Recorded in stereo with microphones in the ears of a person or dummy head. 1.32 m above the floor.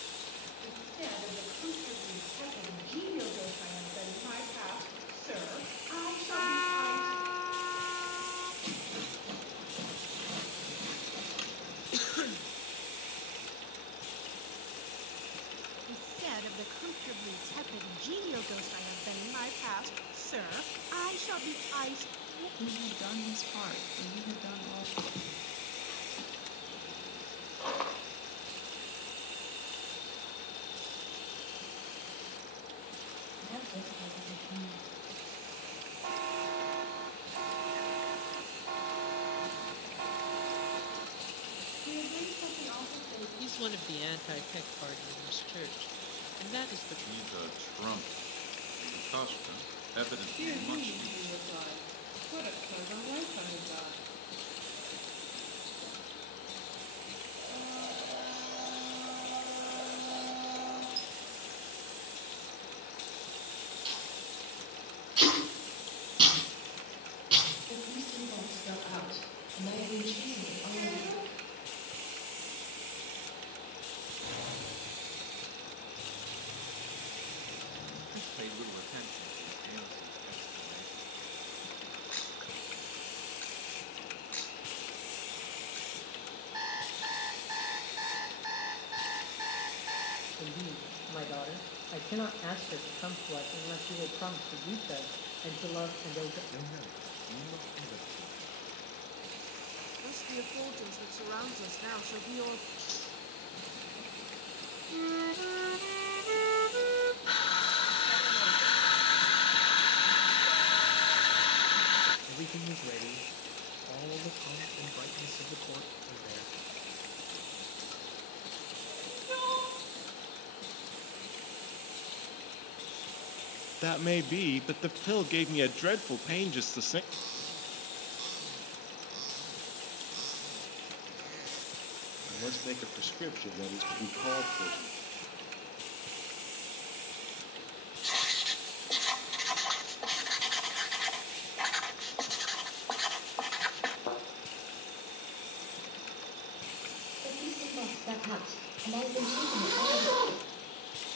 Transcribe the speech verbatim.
Instead of the comfortably settled genial Doshayanka you might have, sir, I shall be Instead of the comfortably tepid genial Doshayanka then you might have, sir, I shall be iced. He had done his part, and you had done all. That's it. He agrees that the office space. He's one of the anti-tech party in this church, and that is the. He's a Trump imposter, evidently much used. Put a clever wife on his arm. The police inbox got out, and I have been chasing it all over. Please pay little attention to Amos' exclamation. Indeed, my daughter, I cannot ask her to come to us unless you will promise to do so, and to love and obey. Thus the effulgence that surrounds us now shall be your... Everything is ready. All the pomp and brightness of the court are there. That may be, but the pill gave me a dreadful pain just the same. I must make a prescription that is to be called for. The police inbox got out, and I've been checking it all over.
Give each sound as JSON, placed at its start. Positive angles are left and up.
{"t": 0.6, "sound": "a woman speaking", "side_deg": -15, "distance_m": 5.0}
{"t": 6.3, "sound": "a trumpet", "side_deg": 15, "distance_m": 2.5}
{"t": 8.6, "sound": "a rattle", "side_deg": -30, "distance_m": 6.0}
{"t": 11.9, "sound": "a cough", "side_deg": 85, "distance_m": 1.1}
{"t": 15.9, "sound": "a woman speaking", "side_deg": -65, "distance_m": 0.6}
{"t": 22.6, "sound": "a woman speaking", "side_deg": 75, "distance_m": 1.9}
{"t": 25.0, "sound": "footsteps", "side_deg": 10, "distance_m": 5.0}
{"t": 33.4, "sound": "a woman speaking", "side_deg": 0, "distance_m": 8.5}
{"t": 36.0, "sound": "a buzzer", "side_deg": -50, "distance_m": 0.5}
{"t": 41.9, "sound": "a woman speaking", "side_deg": 65, "distance_m": 4.0}
{"t": 43.4, "sound": "a woman speaking", "side_deg": 25, "distance_m": 0.6}
{"t": 47.1, "sound": "a man speaking", "side_deg": -65, "distance_m": 1.3}
{"t": 50.4, "sound": "a woman speaking", "side_deg": -40, "distance_m": 2.5}
{"t": 57.4, "sound": "a blender", "side_deg": -30, "distance_m": 10.0}
{"t": 61.0, "sound": "a squeak", "side_deg": -45, "distance_m": 0.6}
{"t": 63.9, "sound": "tape being pulled", "side_deg": -30, "distance_m": 7.5}
{"t": 67.7, "sound": "a woman speaking", "side_deg": 25, "distance_m": 8.5}
{"t": 70.7, "sound": "a child speaking", "side_deg": -60, "distance_m": 4.0}
{"t": 74.2, "sound": "a sliding door", "side_deg": 50, "distance_m": 3.0}
{"t": 78.1, "sound": "a man speaking", "side_deg": -65, "distance_m": 0.9}
{"t": 82.1, "sound": "a camera shutter", "side_deg": 10, "distance_m": 7.5}
{"t": 86.5, "sound": "an alarm clock", "side_deg": -15, "distance_m": 5.0}
{"t": 90.4, "sound": "a woman speaking", "side_deg": 20, "distance_m": 1.9}
{"t": 96.5, "sound": "a man speaking", "side_deg": 50, "distance_m": 1.1}
{"t": 100.0, "sound": "a woman speaking", "side_deg": -60, "distance_m": 0.9}
{"t": 102.8, "sound": "scissors", "side_deg": 35, "distance_m": 3.0}
{"t": 104.9, "sound": "a flute", "side_deg": -55, "distance_m": 0.6}
{"t": 107.3, "sound": "crushing", "side_deg": 30, "distance_m": 0.5}
{"t": 112.3, "sound": "a man speaking", "side_deg": 60, "distance_m": 0.9}
{"t": 118.8, "sound": "crying", "side_deg": -25, "distance_m": 8.0}
{"t": 123.8, "sound": "a man speaking", "side_deg": 35, "distance_m": 0.5}
{"t": 127.1, "sound": "cutlery clinking", "side_deg": -60, "distance_m": 1.1}
{"t": 132.3, "sound": "a man speaking", "side_deg": 20, "distance_m": 1.3}
{"t": 133.8, "sound": "a shout", "side_deg": -50, "distance_m": 3.5}
{"t": 138.0, "sound": "writing", "side_deg": 0, "distance_m": 1.0}
{"t": 144.1, "sound": "a thud", "side_deg": 50, "distance_m": 4.5}
{"t": 147.2, "sound": "a woman speaking", "side_deg": -20, "distance_m": 6.5}
{"t": 149.2, "sound": "a zipper", "side_deg": -25, "distance_m": 2.0}